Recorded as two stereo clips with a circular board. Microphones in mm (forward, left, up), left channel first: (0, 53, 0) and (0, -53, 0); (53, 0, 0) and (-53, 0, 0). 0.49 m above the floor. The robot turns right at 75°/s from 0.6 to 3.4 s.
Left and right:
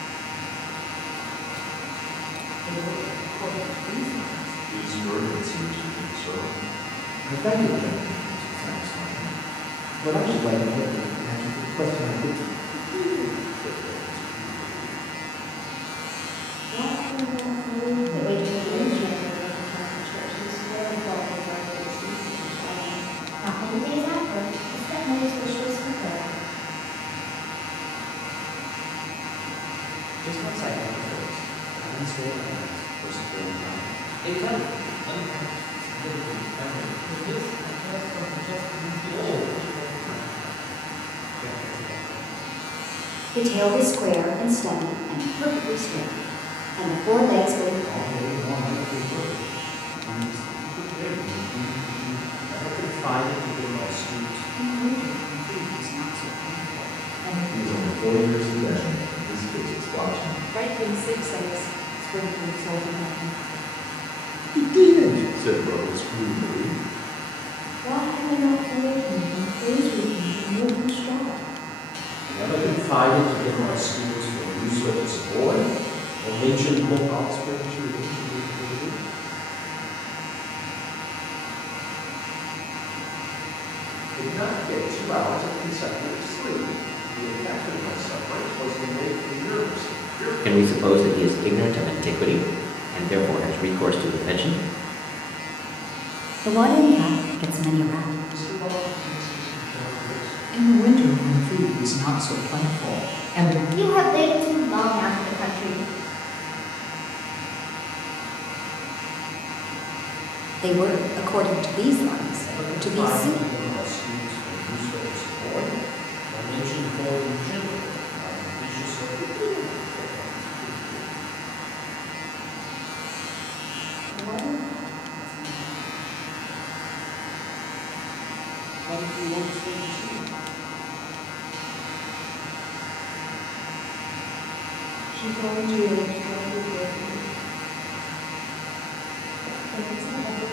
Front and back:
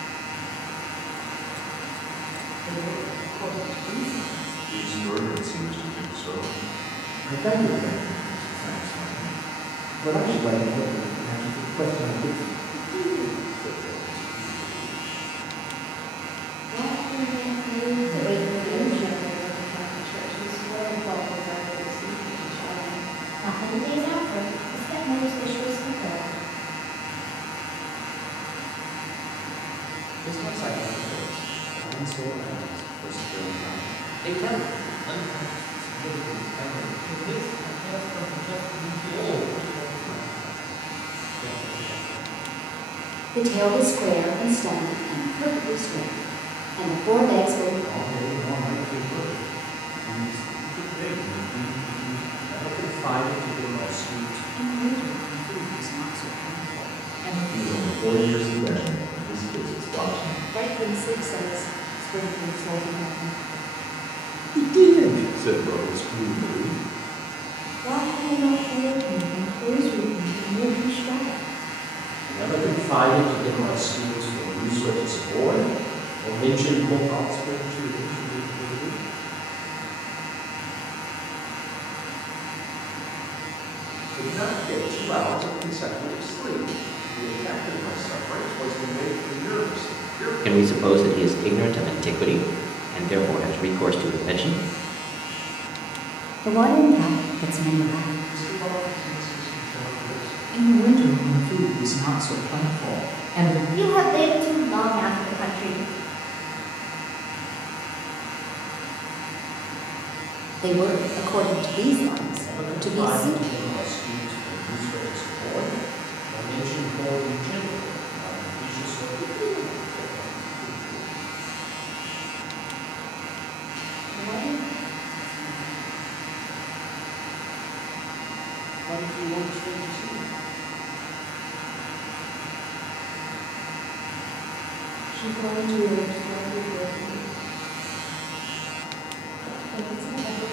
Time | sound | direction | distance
2.6 | a woman speaking | 80° left | 1.6 m
4.7 | a man speaking | 95° left | 1.5 m
7.3 | a man speaking | 175° left | 1.1 m
12.7 | a man speaking | 25° left | 1.2 m
16.7 | a woman speaking | 120° left | 1.1 m
18.1 | a woman speaking | 105° left | 2.5 m
23.4 | a woman speaking | 145° right | 2 m
30.2 | a man speaking | 50° left | 1.4 m
34.2 | a man speaking | 85° left | 1.8 m
37.1 | a man speaking | 105° right | 1.3 m
39.1 | a man speaking | 40° right | 1.6 m
43.4 | a woman speaking | 140° right | 1.2 m
47.9 | a man speaking | 40° right | 1.4 m
52.4 | a man speaking | 40° left | 1.2 m
54.6 | a woman speaking | 85° right | 1.0 m
57.5 | a man speaking | 95° left | 1.3 m
60.5 | a woman speaking | 160° right | 0.9 m
64.5 | a man speaking | 140° right | 0.8 m
67.8 | a woman speaking | 100° left | 1.8 m
72.3 | a man speaking | 140° left | 1.6 m
77.1 | a man speaking | 15° left | 0.7 m
84.0 | a man speaking | 80° left | 1.5 m
90.4 | a man speaking | 110° right | 0.7 m
96.5 | a woman speaking | 25° right | 0.8 m
98.3 | a man speaking | 80° left | 3 m
100.5 | a woman speaking | straight behind | 1.2 m
103.7 | a woman speaking | 45° left | 1.3 m
110.6 | a woman speaking | 175° left | 0.8 m
112.4 | a man speaking | 160° left | 1.8 m
119.2 | a man speaking | 155° right | 2.5 m
124.1 | a woman speaking | 175° left | 2 m
128.8 | a man speaking | 55° right | 0.8 m
135.1 | a woman speaking | 170° right | 1.2 m
139.5 | a woman speaking | 175° left | 1.9 m